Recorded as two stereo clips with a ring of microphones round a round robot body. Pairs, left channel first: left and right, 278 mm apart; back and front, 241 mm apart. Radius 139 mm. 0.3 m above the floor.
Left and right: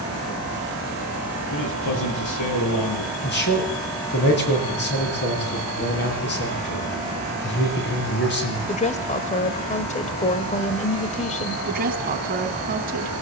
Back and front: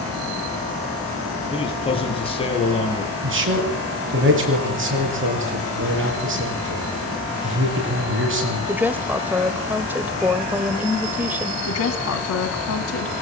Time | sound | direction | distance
1.5 | a man speaking | 115° left | 6.5 m
3.2 | a man speaking | 35° left | 6.5 m
8.7 | a woman speaking | 75° left | 1.2 m
11.7 | a woman speaking | 150° right | 2.5 m